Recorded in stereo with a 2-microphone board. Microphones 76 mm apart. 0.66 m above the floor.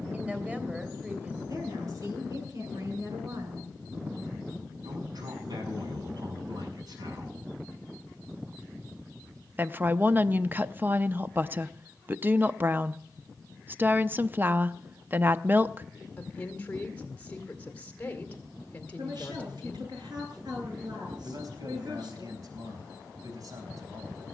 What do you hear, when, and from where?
0.1 s a woman speaking: 20° right (ahead or behind), 2.5 m
1.4 s a woman speaking: 45° right (ahead or behind), 7.5 m
4.8 s a man speaking: 60° right (ahead or behind), 6.5 m
9.6 s a woman speaking: 25° right (ahead or behind), 0.5 m
16.2 s a woman speaking: 20° left (ahead or behind), 1.9 m
19.0 s a woman speaking: 65° right (ahead or behind), 9 m
21.2 s a man speaking: 55° right (ahead or behind), 4 m